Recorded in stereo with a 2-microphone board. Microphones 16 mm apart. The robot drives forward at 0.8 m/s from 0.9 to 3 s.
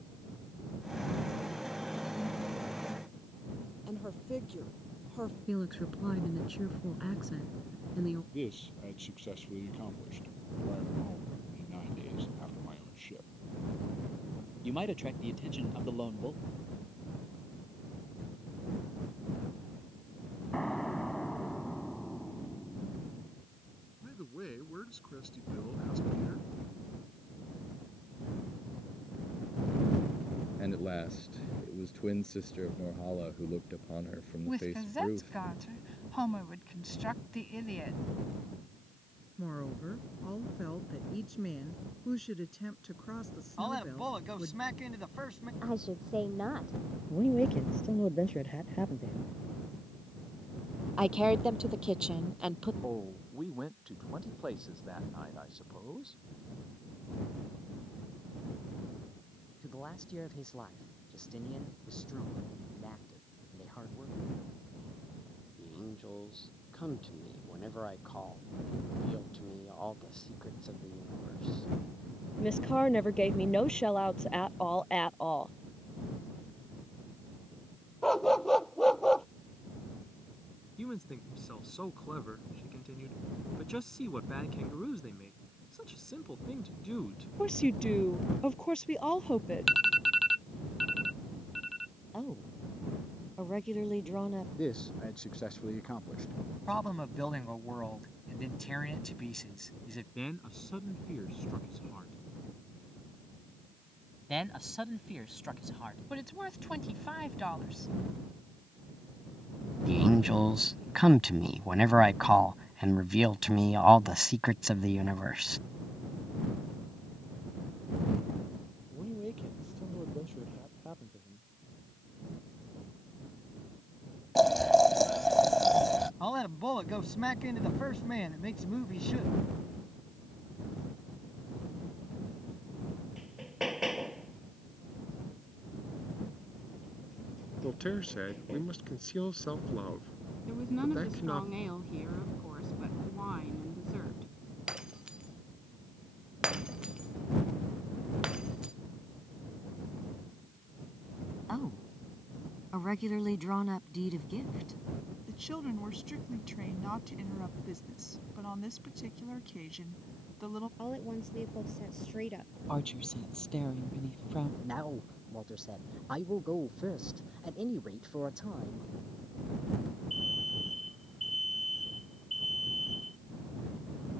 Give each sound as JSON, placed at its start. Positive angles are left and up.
{"t": 3.9, "sound": "a woman speaking", "side_deg": -15}
{"t": 5.5, "sound": "a woman speaking", "side_deg": -10}
{"t": 8.3, "sound": "a man speaking", "side_deg": 10}
{"t": 14.6, "sound": "a man speaking", "side_deg": -25}
{"t": 20.5, "sound": "an explosion", "side_deg": 30}
{"t": 24.0, "sound": "a man speaking", "side_deg": 30}
{"t": 30.6, "sound": "a man speaking", "side_deg": 45}
{"t": 34.5, "sound": "a woman speaking", "side_deg": 15}
{"t": 39.4, "sound": "a woman speaking", "side_deg": 15}
{"t": 43.6, "sound": "a man speaking", "side_deg": -40}
{"t": 45.6, "sound": "a woman speaking", "side_deg": -65}
{"t": 47.1, "sound": "a man speaking", "side_deg": 75}
{"t": 51.0, "sound": "a woman speaking", "side_deg": -65}
{"t": 52.8, "sound": "a man speaking", "side_deg": -60}
{"t": 59.6, "sound": "a man speaking", "side_deg": 65}
{"t": 65.6, "sound": "a man speaking", "side_deg": 60}
{"t": 72.4, "sound": "a woman speaking", "side_deg": 60}
{"t": 78.0, "sound": "a dog barking", "side_deg": 30}
{"t": 80.8, "sound": "a man speaking", "side_deg": 30}
{"t": 87.4, "sound": "a woman speaking", "side_deg": 60}
{"t": 89.7, "sound": "an alarm", "side_deg": -10}
{"t": 92.1, "sound": "a woman speaking", "side_deg": 35}
{"t": 94.6, "sound": "a man speaking", "side_deg": 65}
{"t": 96.7, "sound": "a man speaking", "side_deg": 30}
{"t": 100.2, "sound": "a man speaking", "side_deg": 25}
{"t": 104.3, "sound": "a man speaking", "side_deg": -20}
{"t": 106.1, "sound": "a woman speaking", "side_deg": 15}
{"t": 109.9, "sound": "a man speaking", "side_deg": -30}
{"t": 118.9, "sound": "a man speaking", "side_deg": -25}
{"t": 124.3, "sound": "boiling", "side_deg": 10}
{"t": 126.2, "sound": "a man speaking", "side_deg": 45}
{"t": 133.2, "sound": "hammering", "side_deg": -20}
{"t": 137.6, "sound": "a man speaking", "side_deg": 65}
{"t": 140.5, "sound": "a woman speaking", "side_deg": -35}
{"t": 144.7, "sound": "breaking glass", "side_deg": -75}
{"t": 151.5, "sound": "a woman speaking", "side_deg": 5}
{"t": 155.3, "sound": "a woman speaking", "side_deg": -25}
{"t": 160.8, "sound": "a woman speaking", "side_deg": 45}
{"t": 162.7, "sound": "a woman speaking", "side_deg": 55}
{"t": 164.6, "sound": "a man speaking", "side_deg": -60}
{"t": 170.1, "sound": "an alarm", "side_deg": 10}